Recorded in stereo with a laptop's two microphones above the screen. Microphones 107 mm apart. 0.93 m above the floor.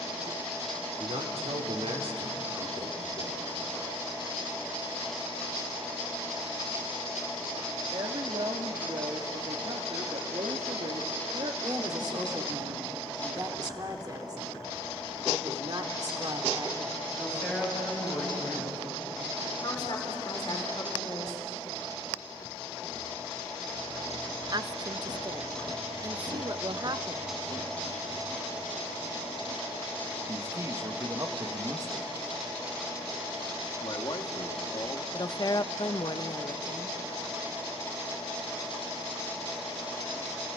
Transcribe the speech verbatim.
Do not tell the master about what you want. Everywhere he goes is a country that raised the rate. We're in as a social community, and that describes us. It does not describe our life. No fair than a word here. Contact is contact of the news. Ask him to stay and see what will happen. These keys are given up to him instantly. My wife will call. It'll flare up by morning, I reckon.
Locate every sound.
1.0 s a man speaking: 65° right (ahead or behind), 3 m
7.9 s a woman speaking: 65° right (ahead or behind), 1.5 m
11.6 s a woman speaking: 40° right (ahead or behind), 2.5 m
17.1 s a woman speaking: 10° right (ahead or behind), 6.5 m
19.6 s a woman speaking: 40° left (ahead or behind), 2.5 m
24.5 s a woman speaking: 40° right (ahead or behind), 0.6 m
30.3 s a man speaking: 30° right (ahead or behind), 1.3 m
33.8 s a man speaking: 40° left (ahead or behind), 1.5 m
35.1 s a woman speaking: 45° left (ahead or behind), 0.6 m